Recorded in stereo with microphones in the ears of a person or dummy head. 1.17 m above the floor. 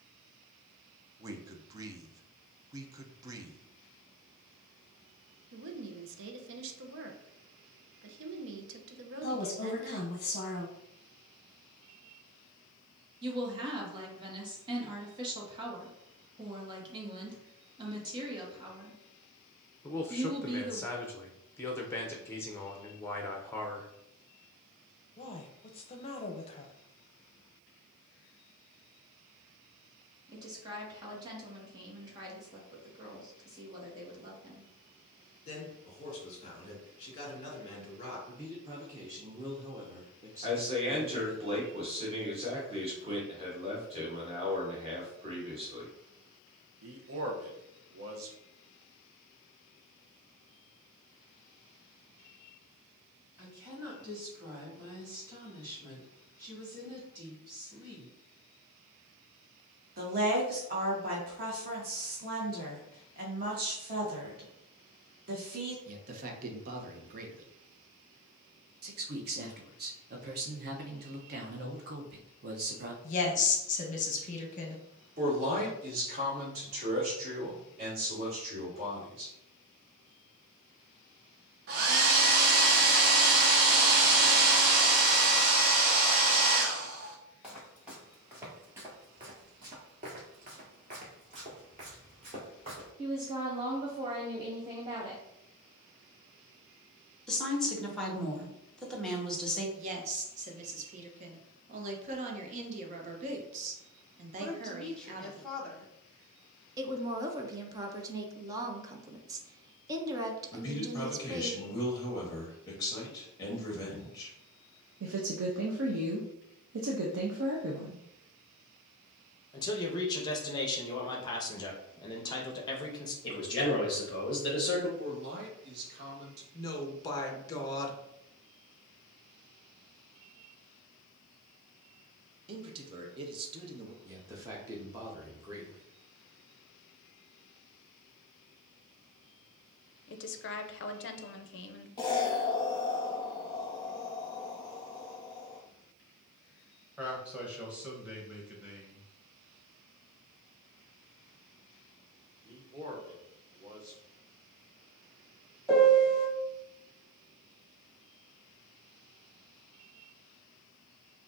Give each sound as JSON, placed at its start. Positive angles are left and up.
{"t": 1.2, "sound": "a man speaking", "side_deg": -20, "distance_m": 0.5}
{"t": 5.5, "sound": "a woman speaking", "side_deg": -70, "distance_m": 0.7}
{"t": 9.2, "sound": "a woman speaking", "side_deg": 35, "distance_m": 0.7}
{"t": 13.2, "sound": "a woman speaking", "side_deg": -30, "distance_m": 1.2}
{"t": 19.8, "sound": "a man speaking", "side_deg": 10, "distance_m": 0.5}
{"t": 25.2, "sound": "a woman speaking", "side_deg": 30, "distance_m": 0.6}
{"t": 30.3, "sound": "a woman speaking", "side_deg": -25, "distance_m": 1.1}
{"t": 35.5, "sound": "a man speaking", "side_deg": 35, "distance_m": 1.9}
{"t": 38.3, "sound": "a man speaking", "side_deg": -15, "distance_m": 0.6}
{"t": 40.4, "sound": "a man speaking", "side_deg": -30, "distance_m": 1.2}
{"t": 46.8, "sound": "a man speaking", "side_deg": -70, "distance_m": 0.9}
{"t": 53.4, "sound": "a woman speaking", "side_deg": -20, "distance_m": 1.9}
{"t": 60.0, "sound": "a woman speaking", "side_deg": -45, "distance_m": 1.3}
{"t": 65.8, "sound": "a man speaking", "side_deg": -45, "distance_m": 0.9}
{"t": 68.8, "sound": "a man speaking", "side_deg": -50, "distance_m": 0.8}
{"t": 73.0, "sound": "a woman speaking", "side_deg": 35, "distance_m": 0.7}
{"t": 75.2, "sound": "a man speaking", "side_deg": -55, "distance_m": 2.0}
{"t": 81.7, "sound": "a hair dryer", "side_deg": -55, "distance_m": 0.9}
{"t": 87.4, "sound": "footsteps", "side_deg": -5, "distance_m": 1.8}
{"t": 93.0, "sound": "a woman speaking", "side_deg": -25, "distance_m": 0.6}
{"t": 97.3, "sound": "a woman speaking", "side_deg": 0, "distance_m": 1.2}
{"t": 99.8, "sound": "a woman speaking", "side_deg": -45, "distance_m": 1.0}
{"t": 104.4, "sound": "a woman speaking", "side_deg": 5, "distance_m": 1.2}
{"t": 106.8, "sound": "a woman speaking", "side_deg": -20, "distance_m": 0.6}
{"t": 110.5, "sound": "a man speaking", "side_deg": 25, "distance_m": 1.6}
{"t": 115.0, "sound": "a woman speaking", "side_deg": -75, "distance_m": 0.6}
{"t": 119.5, "sound": "a man speaking", "side_deg": 20, "distance_m": 0.7}
{"t": 123.2, "sound": "a man speaking", "side_deg": 30, "distance_m": 1.3}
{"t": 125.0, "sound": "a man speaking", "side_deg": -60, "distance_m": 1.5}
{"t": 126.5, "sound": "a woman speaking", "side_deg": 20, "distance_m": 0.9}
{"t": 132.5, "sound": "a man speaking", "side_deg": -25, "distance_m": 0.7}
{"t": 134.0, "sound": "a man speaking", "side_deg": -15, "distance_m": 0.8}
{"t": 140.1, "sound": "a woman speaking", "side_deg": 55, "distance_m": 0.5}
{"t": 142.0, "sound": "an explosion", "side_deg": 25, "distance_m": 0.7}
{"t": 147.0, "sound": "a man speaking", "side_deg": -5, "distance_m": 1.0}
{"t": 152.4, "sound": "a man speaking", "side_deg": -20, "distance_m": 0.9}
{"t": 155.7, "sound": "a piano", "side_deg": 0, "distance_m": 1.0}